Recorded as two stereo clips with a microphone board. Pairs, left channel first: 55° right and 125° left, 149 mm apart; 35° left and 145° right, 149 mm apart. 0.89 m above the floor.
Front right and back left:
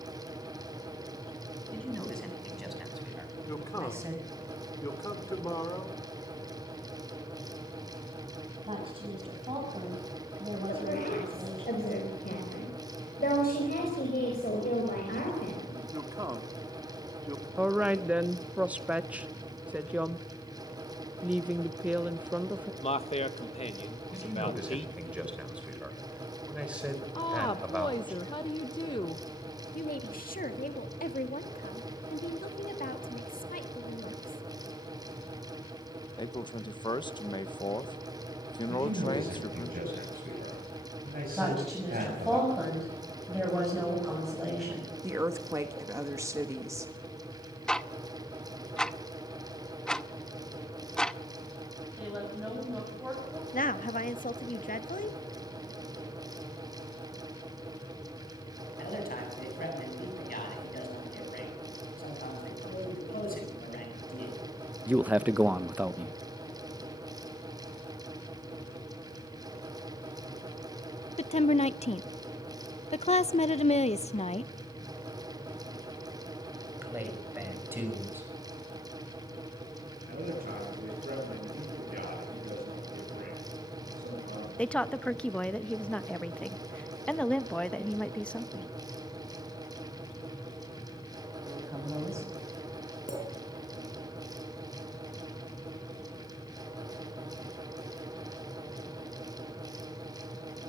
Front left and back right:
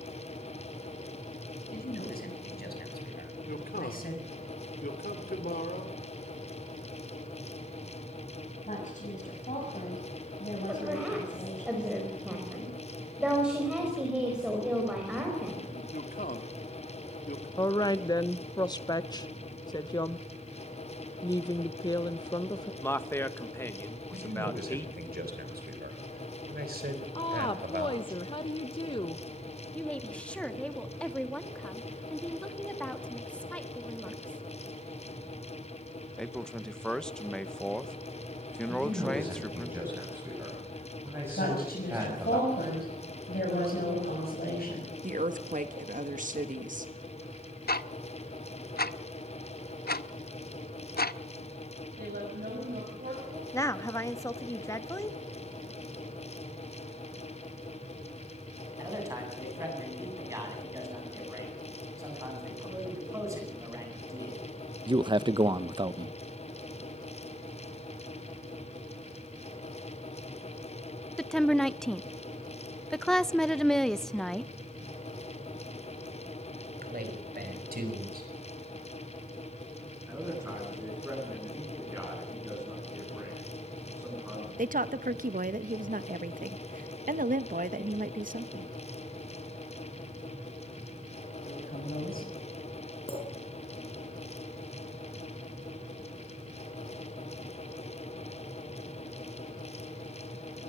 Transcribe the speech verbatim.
You'll come? You'll come tomorrow? That's Mister Faulkner. There was no conversation, observed Catherine. Though she has behaved so ill by Arthur. You'll come? You'll come. All right then, Crosspatch, said Jon, leaving the pail in front of it. My fair companion was about to eat me just answered her. And I said, ah, Poyser, how do you do? You may be sure they will everyone come and be looking about to make spiteful remarks. April twenty-first to May fourth, funeral train through Manchester. But to Mister Falkland, there was no consolation. The earthquake in other cities. Now, have I insulted you dreadfully? Other times they threaten to leave the guy who does not get raped. Sometimes they really close it in the rank deal. You will have to go on without me. September nineteenth. The class met at Amelia's tonight. Played bad tunes. Other times they threaten to leave the guy who does not get raped. Sometimes they taught the perky boy that he was not everything, and the limp boy that he might be something.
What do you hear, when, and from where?
1.7 s a man speaking: 25° left, 6.5 m; by 4.5 s 60° left, 5.5 m
3.5 s a man speaking: 15° left, 2.5 m
8.7 s a woman speaking: 70° left, 7 m
10.7 s a woman speaking: 60° right, 5 m
15.9 s a man speaking: 60° left, 1.9 m
17.6 s a woman speaking: 55° left, 0.7 m
22.8 s a man speaking: 35° right, 1.2 m
24.1 s a man speaking: 155° right, 3.5 m
27.1 s a woman speaking: 10° right, 0.8 m
29.7 s a woman speaking: 50° right, 1.9 m
36.2 s a man speaking: 45° right, 0.8 m
38.7 s a man speaking: 140° left, 6.5 m
41.4 s a woman speaking: 35° left, 7.5 m
45.0 s a woman speaking: 165° right, 1.3 m
47.7 s ticking: 30° left, 0.6 m
52.0 s a woman speaking: 155° right, 6.5 m
53.5 s a woman speaking: 35° right, 1.3 m
58.8 s a man speaking: 75° right, 8.5 m
64.9 s a man speaking: 165° right, 0.6 m
71.2 s a woman speaking: 50° right, 0.5 m
76.6 s a man speaking: 160° right, 6 m
80.1 s a man speaking: 135° left, 9 m
84.6 s a woman speaking: 135° right, 0.8 m
91.4 s a woman speaking: 55° left, 5.5 m
93.1 s a clink: 20° right, 6.5 m